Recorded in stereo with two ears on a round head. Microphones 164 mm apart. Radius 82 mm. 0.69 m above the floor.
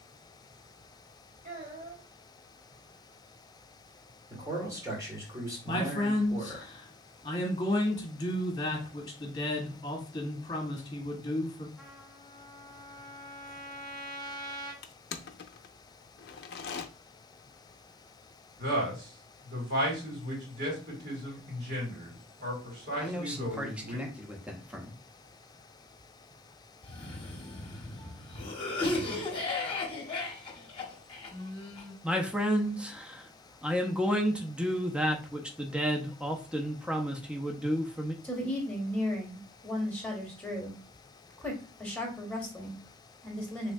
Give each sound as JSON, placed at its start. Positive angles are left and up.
{"t": 1.4, "sound": "a child speaking", "side_deg": -40, "distance_m": 3.0}
{"t": 4.3, "sound": "a man speaking", "side_deg": -15, "distance_m": 1.9}
{"t": 5.7, "sound": "a man speaking", "side_deg": 25, "distance_m": 1.4}
{"t": 11.8, "sound": "a trumpet", "side_deg": 0, "distance_m": 2.0}
{"t": 14.8, "sound": "crushing", "side_deg": 60, "distance_m": 0.5}
{"t": 18.6, "sound": "a man speaking", "side_deg": -60, "distance_m": 2.5}
{"t": 23.0, "sound": "a man speaking", "side_deg": -5, "distance_m": 0.8}
{"t": 26.8, "sound": "a cough", "side_deg": 30, "distance_m": 0.9}
{"t": 32.0, "sound": "a man speaking", "side_deg": -5, "distance_m": 0.5}
{"t": 38.2, "sound": "a woman speaking", "side_deg": 10, "distance_m": 1.1}